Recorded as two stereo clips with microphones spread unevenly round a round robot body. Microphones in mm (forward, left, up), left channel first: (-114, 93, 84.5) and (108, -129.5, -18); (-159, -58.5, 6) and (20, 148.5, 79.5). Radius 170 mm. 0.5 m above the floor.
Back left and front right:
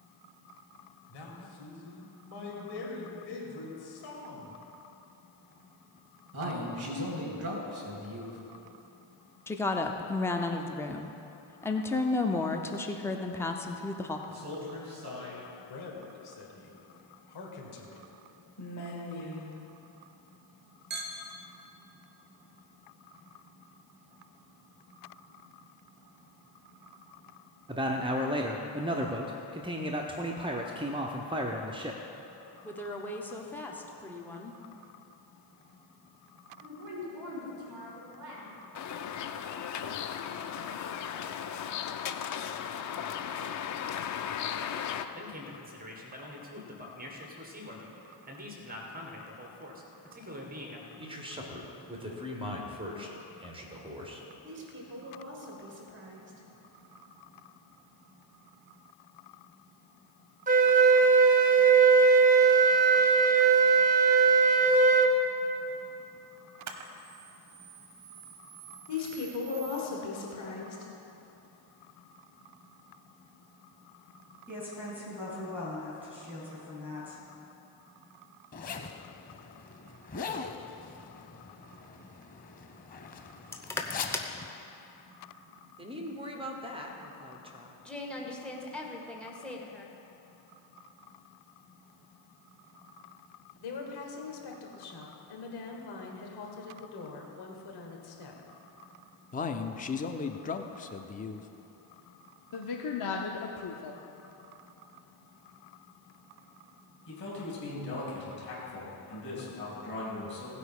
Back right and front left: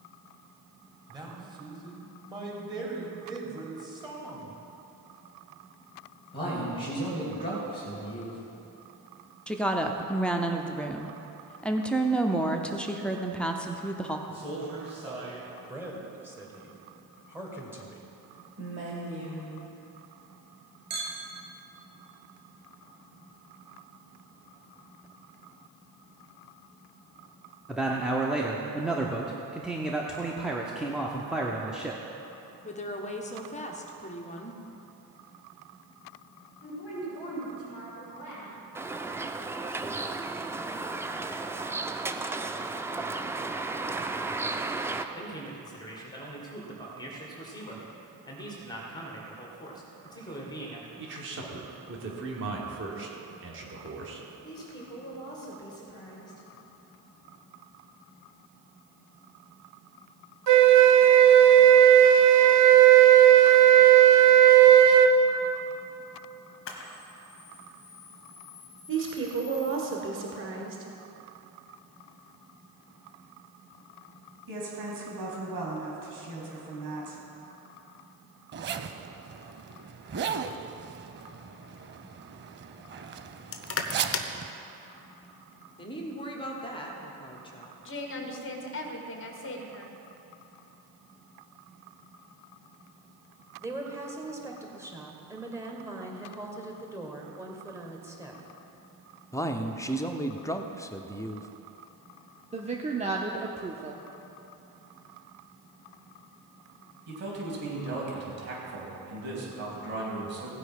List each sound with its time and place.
1.1 s a man speaking: 130° left, 3.5 m
6.3 s a man speaking: 65° right, 3 m
9.5 s a woman speaking: 105° right, 0.8 m
14.3 s a man speaking: 25° right, 4.5 m
15.7 s a man speaking: 135° left, 2.5 m
18.6 s a woman speaking: 95° left, 2.5 m
20.9 s a clink: 10° left, 1.6 m
27.7 s a man speaking: 60° right, 0.8 m
32.6 s a woman speaking: 120° right, 1.2 m
36.6 s a woman speaking: 70° right, 4 m
38.8 s a bird: 145° left, 0.7 m
45.1 s a man speaking: 75° right, 1.9 m
51.0 s a man speaking: straight ahead, 1.8 m
54.4 s a woman speaking: 70° right, 2.5 m
60.5 s a flute: 25° left, 0.6 m
66.7 s a camera shutter: 80° right, 0.9 m
68.9 s a woman speaking: 95° left, 1.7 m
74.5 s a woman speaking: 35° left, 4 m
78.5 s a zipper: 85° left, 0.6 m
83.5 s crushing: 135° right, 0.9 m
85.8 s a woman speaking: 85° right, 1.4 m
87.8 s a woman speaking: 130° right, 1.5 m
93.6 s a woman speaking: 135° left, 2 m
99.3 s a man speaking: 150° right, 0.8 m
102.5 s a woman speaking: 120° left, 1.0 m
107.1 s a man speaking: 75° left, 4 m